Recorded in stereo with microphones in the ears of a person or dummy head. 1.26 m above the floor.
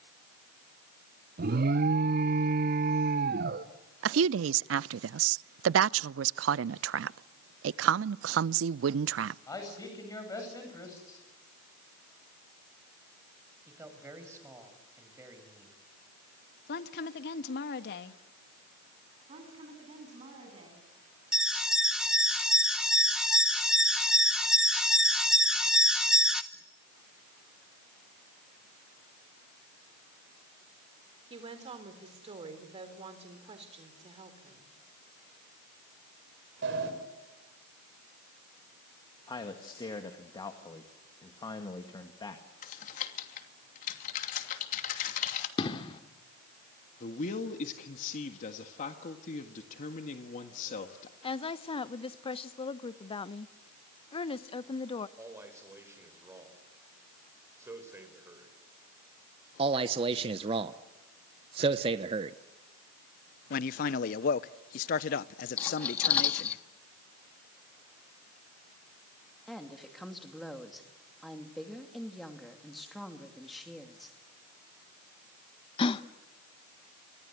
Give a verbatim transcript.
A few days after this, the bachelor was caught in a trap, a common, clumsy wooden trap. I speak in your best interests. He felt very small and very mean. Lent cometh again tomorrow day. Lent cometh again tomorrow day. He went on with his story without wanting questions to help him. Pilate stared at him doubtfully and finally turned back. The will is conceived as a faculty of determining oneself. As I sat with this precious little group about me, Ernest opened the door. All isolation is wrong. So say the herd. All isolation is wrong. So say the herd. When he finally awoke, he started up as if some determination. And if it comes to blows, I'm bigger and younger and stronger than she is.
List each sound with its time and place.
1.4 s an alarm: 50° right (ahead or behind), 1.0 m
4.0 s a woman speaking: 85° right, 0.5 m
9.5 s a man speaking: 20° left (ahead or behind), 8.5 m
13.7 s a man speaking: 20° right (ahead or behind), 5.5 m
16.7 s a woman speaking: 60° left (ahead or behind), 1.4 m
19.3 s a woman speaking: 35° right (ahead or behind), 9.5 m
21.3 s an alarm: centre (ahead or behind), 0.7 m
26.5 s a squeak: 10° right (ahead or behind), 3 m
31.3 s a woman speaking: 30° right (ahead or behind), 4 m
36.6 s a sliding door: 75° right (ahead or behind), 5.5 m
39.3 s a man speaking: 25° left (ahead or behind), 1.8 m
42.6 s typing on a keyboard: 45° left (ahead or behind), 2.5 m
45.6 s an explosion: 30° left (ahead or behind), 1.7 m
47.0 s a man speaking: 45° left (ahead or behind), 1.6 m
51.2 s a woman speaking: 35° left (ahead or behind), 0.9 m
55.2 s a man speaking: 10° right (ahead or behind), 4.5 m
59.6 s a man speaking: 35° right (ahead or behind), 0.8 m
63.5 s a man speaking: 50° left (ahead or behind), 0.7 m
65.6 s cutlery clinking: 10° left (ahead or behind), 1.0 m
69.5 s a woman speaking: centre (ahead or behind), 2.5 m
75.8 s a gasp: 30° left (ahead or behind), 0.9 m